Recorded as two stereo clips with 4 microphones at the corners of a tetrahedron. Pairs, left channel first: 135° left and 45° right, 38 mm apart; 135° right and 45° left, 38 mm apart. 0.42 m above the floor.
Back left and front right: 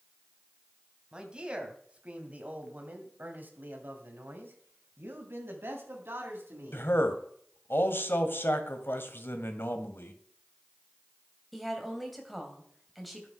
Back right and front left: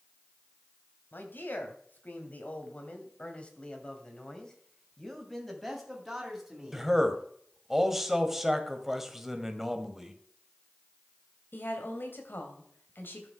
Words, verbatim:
"My dear," screamed the old woman earnestly above the noise, "you've been the best of daughters to me." To her, all self-sacrifice was an anomaly. He had only to call, and she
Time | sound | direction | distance
1.1 | a man speaking | 115° right | 2.5 m
6.7 | a man speaking | 130° left | 1.8 m
11.5 | a woman speaking | 135° right | 2.5 m